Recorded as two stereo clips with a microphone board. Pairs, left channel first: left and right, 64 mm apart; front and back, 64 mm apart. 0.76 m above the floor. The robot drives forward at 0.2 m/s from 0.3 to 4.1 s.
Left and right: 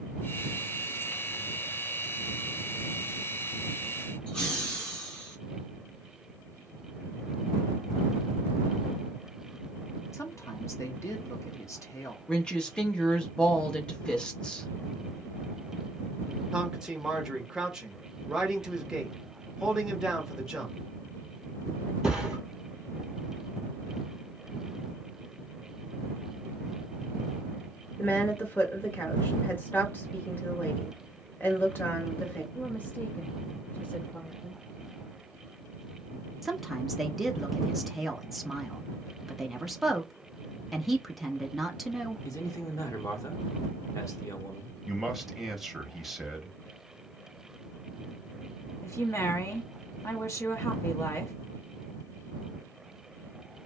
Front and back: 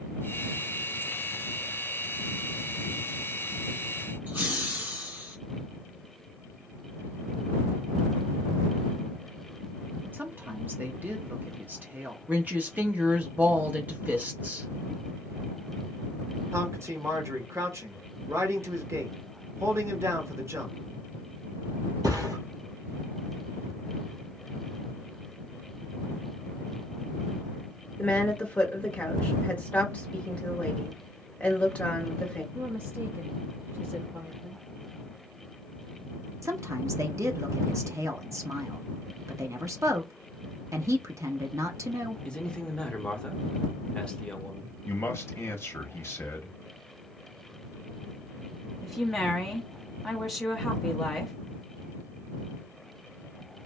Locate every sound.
4.3 s laughter: 155° left, 1.0 m
10.1 s a woman speaking: 120° left, 1.0 m
12.3 s a woman speaking: 150° left, 0.8 m
16.5 s a man speaking: 170° right, 0.9 m
22.0 s a thud: 175° right, 1.9 m
28.0 s a woman speaking: 55° left, 1.2 m
32.5 s a woman speaking: 140° left, 1.0 m
36.4 s a woman speaking: straight behind, 0.6 m
42.2 s a man speaking: 70° left, 0.9 m
44.9 s a man speaking: 5° right, 0.8 m
48.8 s a woman speaking: 90° left, 0.8 m